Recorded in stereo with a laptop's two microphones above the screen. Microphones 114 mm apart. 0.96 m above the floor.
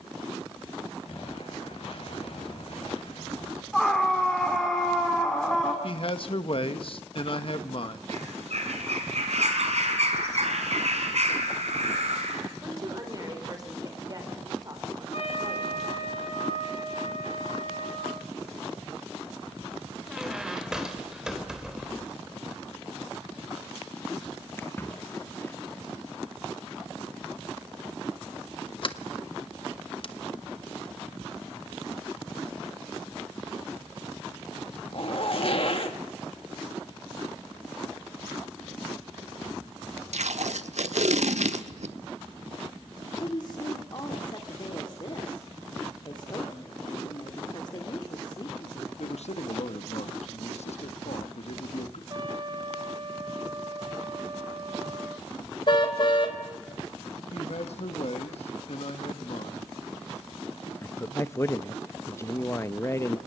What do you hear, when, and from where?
1.1 s an explosion: 55° left (ahead or behind), 6.5 m
3.7 s a scream: 5° left (ahead or behind), 2 m
5.8 s a man speaking: 50° left (ahead or behind), 1.3 m
8.1 s a bird: 70° right (ahead or behind), 4.5 m
12.6 s a woman speaking: 35° right (ahead or behind), 4 m
15.1 s a trumpet: 65° left (ahead or behind), 8 m
20.1 s a squeak: 5° right (ahead or behind), 3 m
24.6 s a splash: 20° left (ahead or behind), 1.9 m
28.8 s a sliding door: 50° left (ahead or behind), 1.5 m
34.9 s a zipper: 55° left (ahead or behind), 1.9 m
40.1 s tape being pulled: 80° right, 1.1 m
43.2 s a woman speaking: 40° left (ahead or behind), 2.0 m
49.0 s a man speaking: 70° left (ahead or behind), 1.5 m
52.1 s a trumpet: 40° right (ahead or behind), 1.7 m
55.7 s a car horn: 45° left (ahead or behind), 3 m
57.3 s a man speaking: 60° left (ahead or behind), 1.5 m
60.8 s a man speaking: 25° left (ahead or behind), 1.0 m